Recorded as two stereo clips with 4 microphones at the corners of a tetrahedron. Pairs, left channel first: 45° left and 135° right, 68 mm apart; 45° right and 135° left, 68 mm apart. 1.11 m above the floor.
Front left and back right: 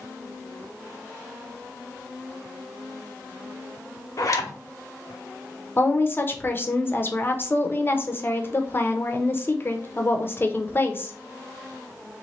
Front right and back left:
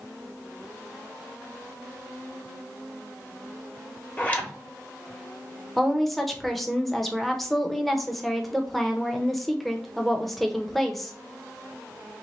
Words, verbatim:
Only such persons as were absolutely necessary to the plan were in the secret of what was taking place.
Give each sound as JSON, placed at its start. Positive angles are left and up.
{"t": 4.2, "sound": "a zipper", "azimuth_deg": 20, "distance_m": 1.0}
{"t": 5.8, "sound": "a woman speaking", "azimuth_deg": 40, "distance_m": 0.7}